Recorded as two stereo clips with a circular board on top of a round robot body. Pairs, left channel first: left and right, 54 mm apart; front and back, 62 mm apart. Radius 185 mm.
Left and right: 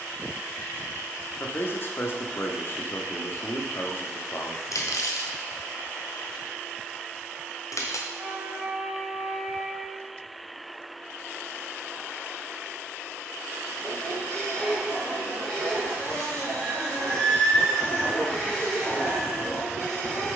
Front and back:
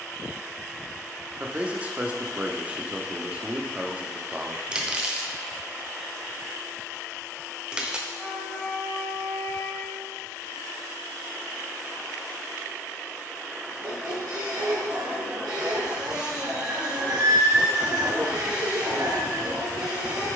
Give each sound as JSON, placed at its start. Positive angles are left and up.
{"t": 1.4, "sound": "a man speaking", "azimuth_deg": 115, "distance_m": 1.3}
{"t": 4.7, "sound": "cutlery clinking", "azimuth_deg": 105, "distance_m": 1.0}
{"t": 8.1, "sound": "a flute", "azimuth_deg": -20, "distance_m": 2.5}
{"t": 13.7, "sound": "a squeak", "azimuth_deg": 165, "distance_m": 3.0}